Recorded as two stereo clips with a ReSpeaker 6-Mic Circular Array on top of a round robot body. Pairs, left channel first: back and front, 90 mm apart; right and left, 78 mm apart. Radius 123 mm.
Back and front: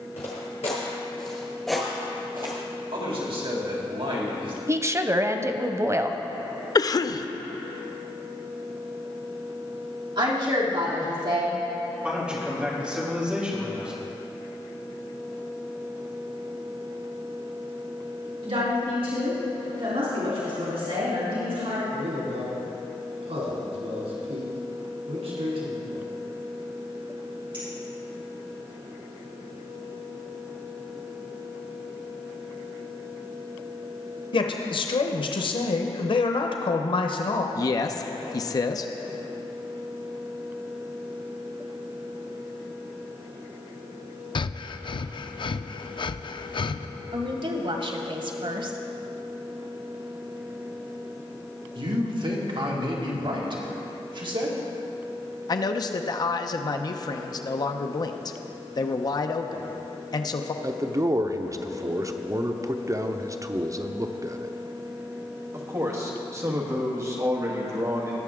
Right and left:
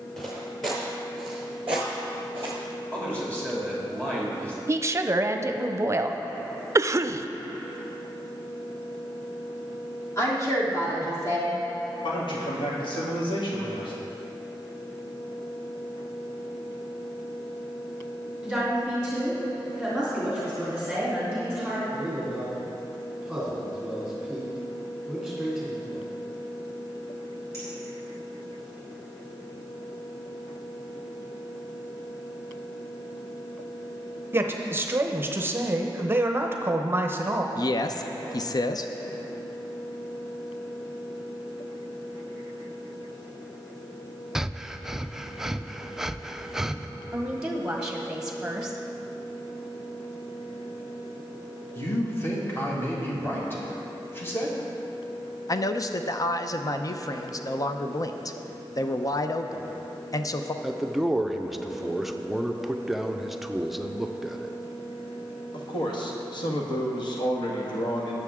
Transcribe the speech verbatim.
Heat sugar and it will boil. I'm cured, Father Hussein. Why don't you come back to civilization with us? To dine with me too? That must be what you was going to say, and Undine's heart... Neither about puzzled as well as piqued. Went straight to the point. Yet, strange to say, they are not called mice at all. Yes, he says. Only do wash your face first. You think I may be right, she said? I noticed that the eyes of my new friends no longer blinked. They were wide open. And so far... At the door he was to force, Warner put down his tools and looked at it. Of course, some of those already drawn in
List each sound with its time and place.
0.2 s footsteps: 170° right, 1.4 m; by 2.6 s 25° left, 1.2 m
2.9 s a man speaking: 15° right, 3.5 m
4.7 s a woman speaking: 50° left, 0.8 m
6.8 s a cough: 140° left, 0.5 m
10.2 s a woman speaking: 35° right, 3 m
12.0 s a man speaking: 80° right, 2.5 m
18.4 s a woman speaking: straight ahead, 3.5 m
21.9 s a man speaking: straight ahead, 2.5 m
27.5 s a clink: 30° right, 4.5 m
34.3 s a man speaking: 150° left, 0.8 m
37.5 s a man speaking: 130° right, 0.6 m
44.4 s breathing: 175° left, 0.5 m
47.1 s a woman speaking: 10° left, 1.4 m
51.7 s a man speaking: 30° right, 1.8 m
55.5 s a man speaking: 135° right, 0.7 m
60.6 s a man speaking: 5° left, 0.7 m
65.5 s a man speaking: 60° right, 1.5 m